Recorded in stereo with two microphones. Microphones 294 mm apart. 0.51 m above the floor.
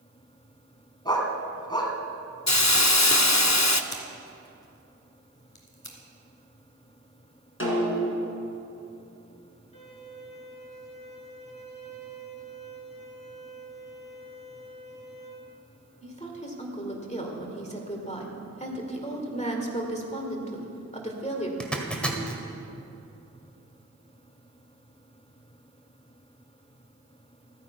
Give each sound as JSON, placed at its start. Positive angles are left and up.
{"t": 1.1, "sound": "a dog barking", "side_deg": 15, "distance_m": 1.5}
{"t": 2.5, "sound": "a hiss", "side_deg": 65, "distance_m": 0.6}
{"t": 3.9, "sound": "scissors", "side_deg": 70, "distance_m": 2.0}
{"t": 7.6, "sound": "a snare drum", "side_deg": 45, "distance_m": 3.0}
{"t": 9.7, "sound": "a violin", "side_deg": 20, "distance_m": 5.0}
{"t": 16.0, "sound": "a woman speaking", "side_deg": 25, "distance_m": 1.9}
{"t": 21.6, "sound": "a zipper", "side_deg": 5, "distance_m": 1.5}